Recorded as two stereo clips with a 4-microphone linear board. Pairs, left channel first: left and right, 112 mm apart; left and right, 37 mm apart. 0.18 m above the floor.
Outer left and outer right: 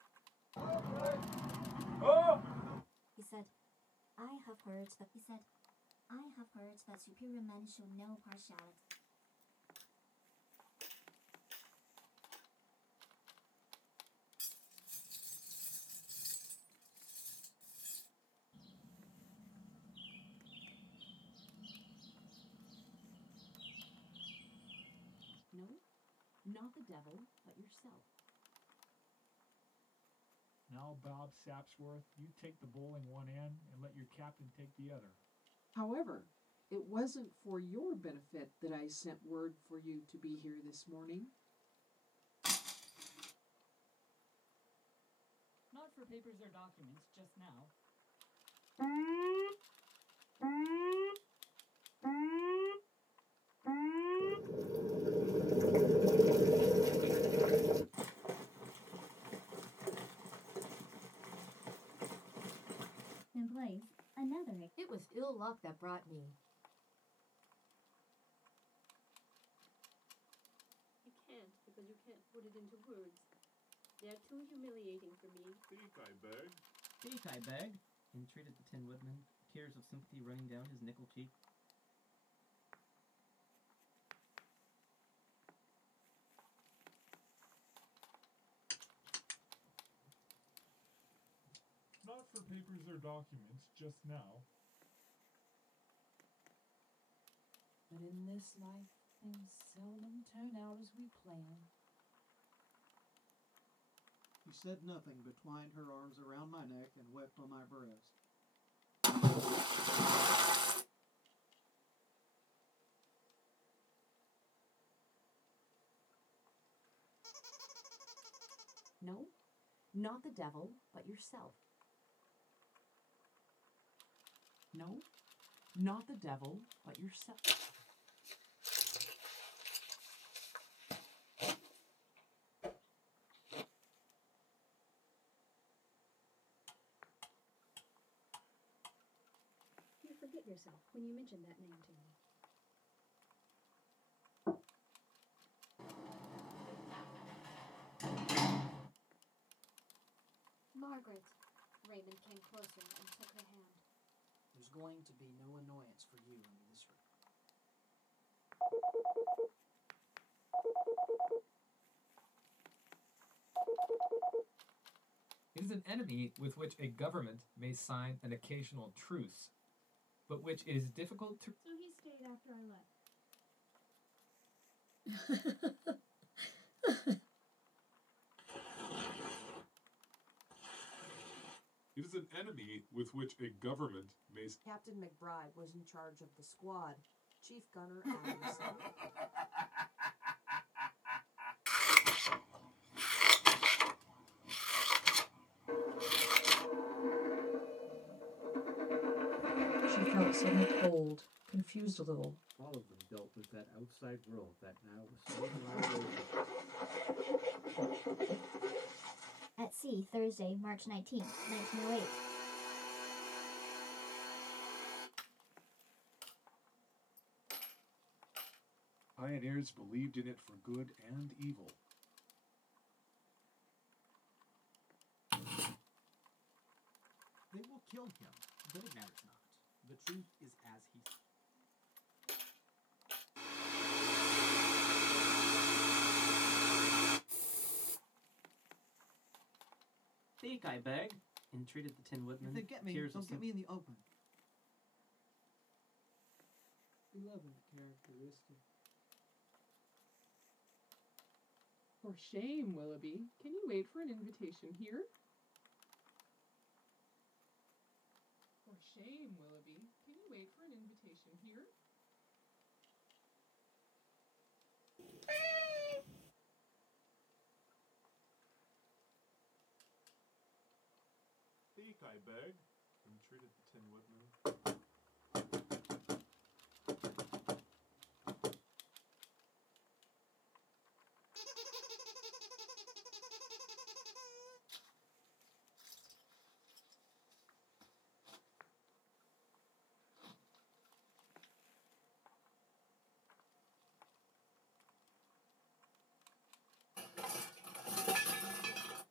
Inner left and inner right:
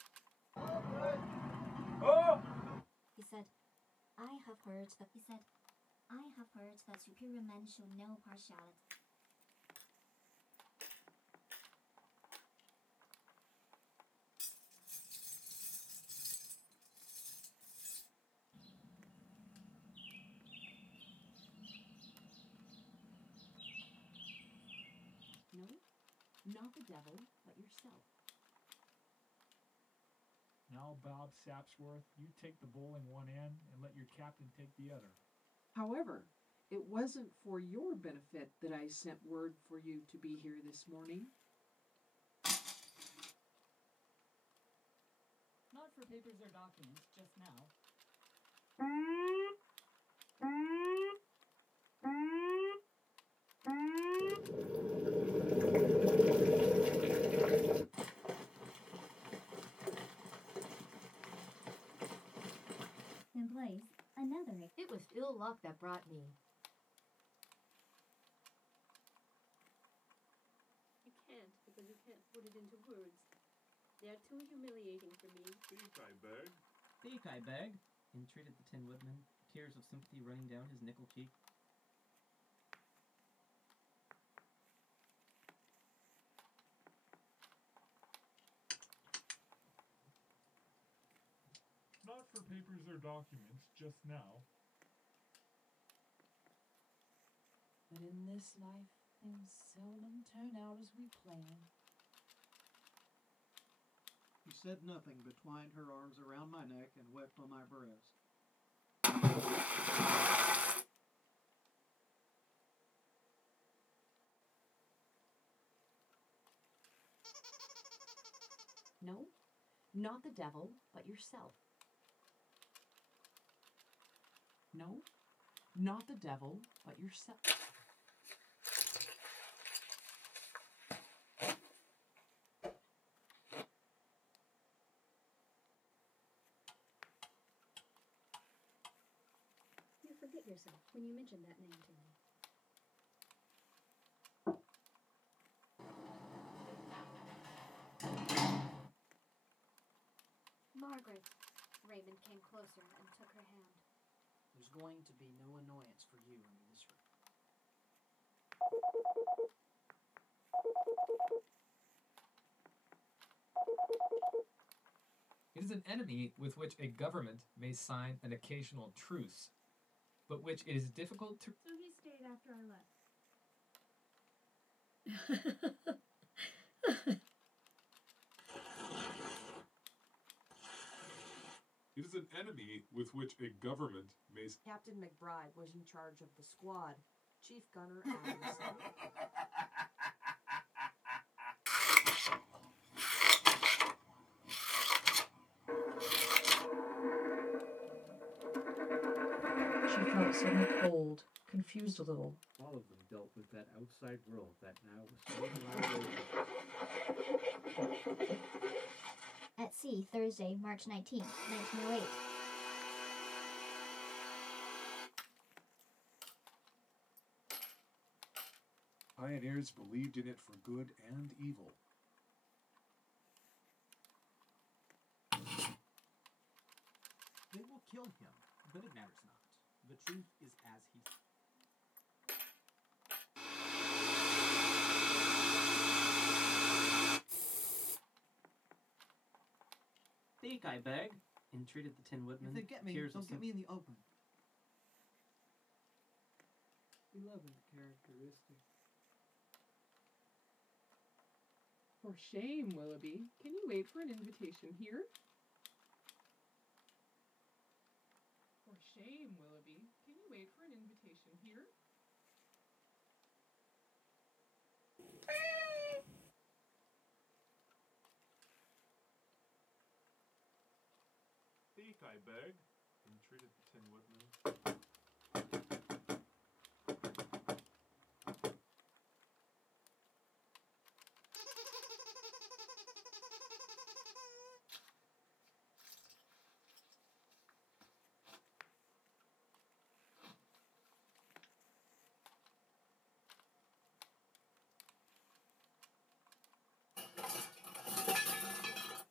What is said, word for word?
He said, I have heard that he said, I have heard that superior men show no partiality. No, not the devil, but yourself. Now, Bob Sapsworth, you take the bull in one end and let your captain take the other. However, it wasn't for your benefit that I sent word for you to be here this morning. Not for papers or documents, just now. Another. It was ill luck that brought me. You can't, because you can't put it into words. They are too humiliating for me. Speak, I beg. Speak, I beg, entreated the Tin Woodman, tears of sympathy running down his nickel cheek. Not for papers or documents, just now. But in this life, things seldom turn out as we plan. He said nothing, but twined her arms around my neck and wept on my breast. No, not the devil, but yourself. No, not the devil, but yourself. You forget yourself when you mention that name to me. Margaret. Raymond came closer and took her hand. There's going to be no annoyance for you in this room. It is an enemy with which a government may sign an occasional truce, but which it is difficult to... So he stayed after I left. It is an enemy with which a government may... Captain McBride was in charge of the squad. Chief Gunner Adamson. She felt suddenly cold, confused a little. All of them dealt with that outside world that now was so wide. At sea, Thursday, March nineteenth, nineteen oh eight. Pioneers believed in it for good and evil. They will kill him, but it matters not. The truth is as he said. Speak, I beg, entreated the Tin Woodman. If they get me, Tears don't get me in the open. Beloved characteristic. For shame, Willoughby. Can you wait for an invitation here? For shame, Willoughby. Can you wait for an invitation here? Speak, I beg, entreated the Tin Woodman.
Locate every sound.
0.6 s a shout: 25° left (ahead or behind), 1.2 m; by 2.8 s 20° right (ahead or behind), 1.4 m
3.2 s a woman speaking: 20° right (ahead or behind), 1.2 m
5.1 s a woman speaking: 25° left (ahead or behind), 1.9 m
8.9 s a dropped coin: 85° right, 0.8 m
14.4 s cutlery clinking: 10° left (ahead or behind), 1.9 m
18.5 s a bird: 40° left (ahead or behind), 1.5 m
25.5 s a woman speaking: 15° left (ahead or behind), 1.2 m
30.7 s a man speaking: 10° right (ahead or behind), 1.6 m
35.8 s a woman speaking: 30° left (ahead or behind), 2.0 m
42.4 s breaking glass: centre (ahead or behind), 0.5 m
45.7 s a man speaking: 5° right (ahead or behind), 1.7 m
48.8 s an alarm: 20° left (ahead or behind), 2 m
54.2 s boiling: 30° right (ahead or behind), 1.2 m
57.9 s a rattle: 25° right (ahead or behind), 0.9 m
63.3 s a woman speaking: 10° left (ahead or behind), 1.3 m
64.8 s a woman speaking: 30° left (ahead or behind), 1.5 m
71.0 s a woman speaking: 10° left (ahead or behind), 2.0 m
75.7 s a man speaking: 15° left (ahead or behind), 1.8 m
77.0 s a man speaking: 10° left (ahead or behind), 2 m
88.7 s crushing: 20° left (ahead or behind), 1.6 m
92.0 s a man speaking: 40° right (ahead or behind), 2 m
97.9 s a woman speaking: 15° right (ahead or behind), 1.6 m
104.5 s a man speaking: 35° left (ahead or behind), 1.5 m
109.0 s a splash: 45° right (ahead or behind), 0.5 m
117.2 s a squeak: 25° left (ahead or behind), 0.6 m
119.0 s a woman speaking: 25° left (ahead or behind), 1.0 m
124.7 s a woman speaking: 20° right (ahead or behind), 1.1 m
127.4 s a zipper: 80° left, 0.5 m
132.6 s a whoosh: 10° left (ahead or behind), 1.8 m
136.7 s cutlery clinking: 20° left (ahead or behind), 0.6 m
140.0 s a woman speaking: 10° left (ahead or behind), 1.8 m
144.5 s knocking: 20° left (ahead or behind), 1.7 m
145.8 s a sliding door: 5° left (ahead or behind), 0.7 m
150.7 s a woman speaking: 40° left (ahead or behind), 1.4 m
154.5 s a man speaking: 35° right (ahead or behind), 1.2 m
158.6 s a phone ringing: 10° left (ahead or behind), 1.1 m
165.6 s a man speaking: 15° right (ahead or behind), 1.2 m
171.6 s a woman speaking: 50° right (ahead or behind), 1.4 m
175.1 s a giggle: 35° right (ahead or behind), 0.6 m
178.4 s tearing paper: 10° left (ahead or behind), 0.7 m
182.0 s a man speaking: 5° left (ahead or behind), 1.0 m
184.7 s a woman speaking: 25° left (ahead or behind), 1.1 m
188.0 s laughter: 10° right (ahead or behind), 2 m
191.7 s scissors: 5° left (ahead or behind), 0.5 m
195.7 s a dropped coin: 75° left (ahead or behind), 0.8 m
199.9 s a woman speaking: 20° right (ahead or behind), 1.8 m
202.6 s a man speaking: 20° left (ahead or behind), 2 m
205.3 s dishes clattering: 30° left (ahead or behind), 0.8 m
209.6 s a woman speaking: 20° right (ahead or behind), 1.1 m
211.2 s a blender: 25° left (ahead or behind), 1.5 m
215.2 s a dropped coin: 5° left (ahead or behind), 0.9 m
219.2 s a man speaking: 10° right (ahead or behind), 1.1 m
225.3 s ticking: 15° right (ahead or behind), 1.1 m
227.5 s a man speaking: 5° left (ahead or behind), 2.0 m
230.1 s a dropped coin: 65° right (ahead or behind), 0.8 m
233.4 s a hair dryer: 25° right (ahead or behind), 1.1 m
237.3 s a hiss: 10° right (ahead or behind), 1.3 m
240.4 s a man speaking: centre (ahead or behind), 1.1 m
242.4 s a man speaking: 5° right (ahead or behind), 1.1 m
247.1 s a man speaking: 50° left (ahead or behind), 1.7 m
252.0 s a woman speaking: 5° left (ahead or behind), 1.3 m
258.7 s a woman speaking: 35° left (ahead or behind), 1.9 m
265.0 s a cat meowing: 85° right, 0.5 m
271.8 s a man speaking: 40° right (ahead or behind), 1.2 m
274.4 s knocking: 40° right (ahead or behind), 1.1 m
281.4 s a squeak: 65° right (ahead or behind), 1.5 m
284.7 s a zipper: 40° right (ahead or behind), 1.9 m
297.0 s dishes clattering: 5° right (ahead or behind), 1.5 m